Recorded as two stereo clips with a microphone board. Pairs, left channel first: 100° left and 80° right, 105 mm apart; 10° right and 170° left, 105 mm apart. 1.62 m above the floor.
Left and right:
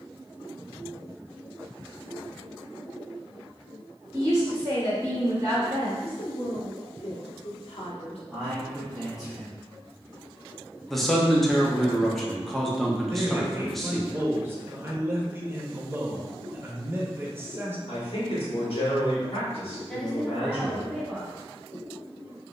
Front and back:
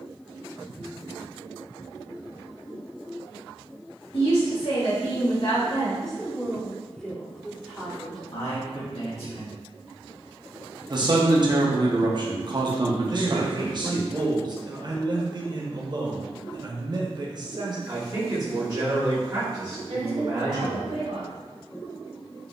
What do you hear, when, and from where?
4.1 s a woman speaking: 25° right, 2.0 m
6.0 s a woman speaking: 75° left, 1.2 m
8.3 s a man speaking: 10° left, 1.2 m
10.9 s a man speaking: 175° right, 0.8 m
13.1 s a man speaking: 145° right, 0.9 m
17.9 s a man speaking: 120° left, 1.9 m
19.9 s a woman speaking: straight behind, 1.6 m